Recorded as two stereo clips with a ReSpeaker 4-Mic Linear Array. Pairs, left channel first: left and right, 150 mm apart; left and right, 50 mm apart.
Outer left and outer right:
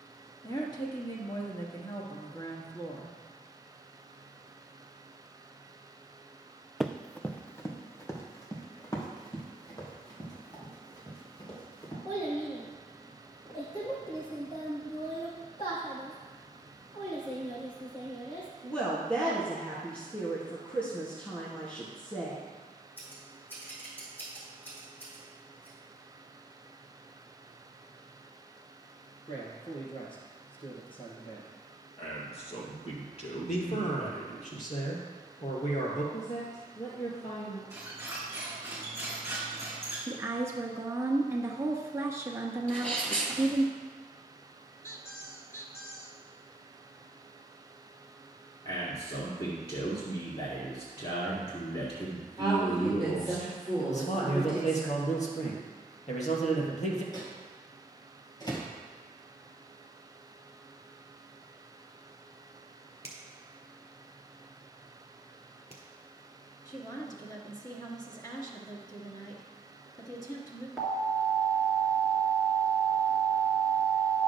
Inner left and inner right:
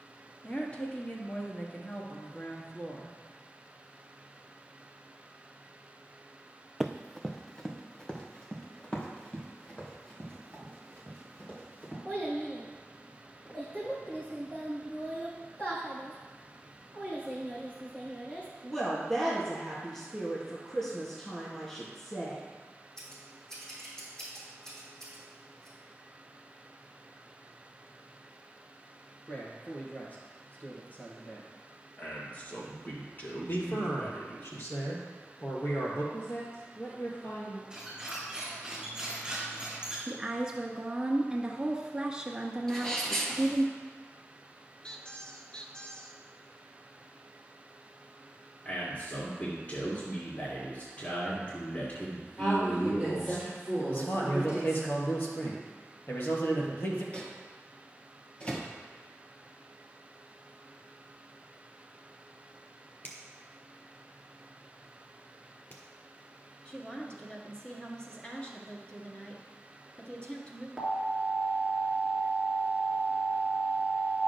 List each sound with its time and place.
0.4 s a woman speaking: 30° left (ahead or behind), 1.3 m
6.8 s running footsteps: centre (ahead or behind), 0.5 m; by 11.9 s 25° left (ahead or behind), 4.5 m
12.1 s a child speaking: 30° left (ahead or behind), 3.5 m
18.6 s a woman speaking: 10° left (ahead or behind), 2 m
23.0 s scissors: 10° left (ahead or behind), 3 m
29.3 s a man speaking: 35° left (ahead or behind), 2.5 m
32.0 s a man speaking: 40° left (ahead or behind), 2.5 m
33.5 s a man speaking: 55° left (ahead or behind), 2 m
36.1 s a woman speaking: 50° left (ahead or behind), 1.9 m
37.7 s a squeak: 15° right (ahead or behind), 3.5 m
40.1 s a woman speaking: 20° right (ahead or behind), 1.1 m
42.7 s a sneeze: 10° left (ahead or behind), 2 m
44.8 s a squeak: 20° left (ahead or behind), 0.7 m
48.6 s a man speaking: 40° left (ahead or behind), 1.8 m
52.4 s a woman speaking: centre (ahead or behind), 3 m
53.8 s a man speaking: 50° left (ahead or behind), 2 m
57.1 s a microwave: 25° left (ahead or behind), 1.8 m
63.0 s a finger snap: 45° left (ahead or behind), 1.5 m
66.7 s a woman speaking: 25° left (ahead or behind), 1.5 m
70.8 s an alarm: centre (ahead or behind), 1.9 m